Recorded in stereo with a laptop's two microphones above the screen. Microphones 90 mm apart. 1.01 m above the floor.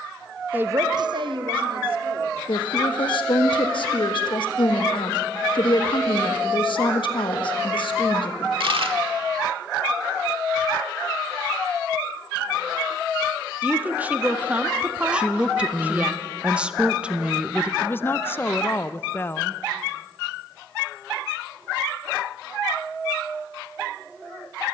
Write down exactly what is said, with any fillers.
They wrote to say you wasn't in school. Their fearful, stone-tipped spears thrust in and out to the accompaniment of those savage howls and the screams of the You think she will come, Papa? She looked at me yeah. and spoke to me. With, it was not so at all with Belle.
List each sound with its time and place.
0.5 s a woman speaking: 15° right (ahead or behind), 0.5 m; by 2.3 s 80° right, 2.0 m
2.5 s a woman speaking: 65° left (ahead or behind), 1.3 m
8.6 s a dropped coin: 75° right (ahead or behind), 1.2 m
13.6 s a woman speaking: 20° right (ahead or behind), 1.5 m
15.1 s a woman speaking: 15° right (ahead or behind), 0.7 m
17.8 s a woman speaking: 25° left (ahead or behind), 0.7 m